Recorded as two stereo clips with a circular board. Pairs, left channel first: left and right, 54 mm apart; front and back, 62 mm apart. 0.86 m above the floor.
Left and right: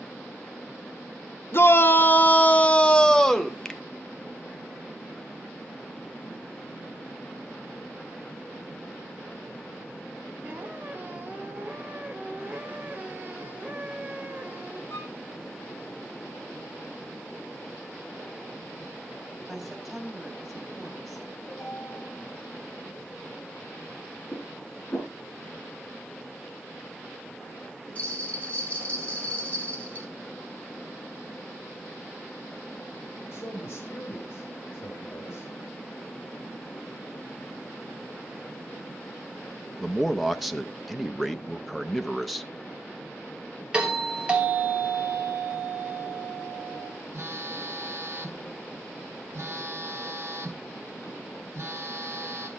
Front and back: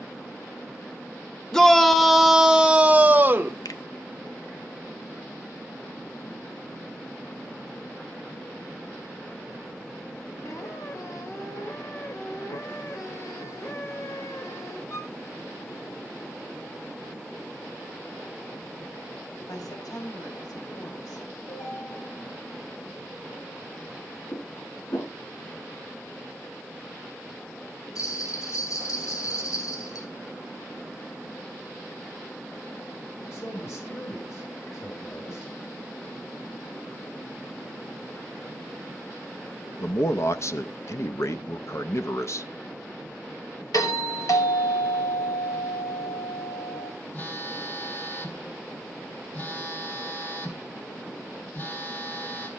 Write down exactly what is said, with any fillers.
Gol! By September, it was a corpse. So mysterious, the Morlocks, at any rate, were carnivorous.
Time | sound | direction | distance
1.5 | a shout | 75° left | 1.1 m
3.6 | a finger snap | 10° left | 0.7 m
10.4 | a squeak | 35° right | 2.5 m
14.9 | a violin | 45° left | 2.5 m
19.5 | a woman speaking | straight ahead | 5.5 m
21.5 | a ringtone | 10° left | 7.5 m
24.3 | dishes clattering | 20° left | 6.5 m
27.9 | a bell | 25° left | 3.5 m
33.3 | a man speaking | 45° left | 4 m
39.8 | a man speaking | 5° right | 0.9 m
43.7 | a doorbell | 20° right | 2.5 m
47.1 | a phone buzzing | 55° right | 4 m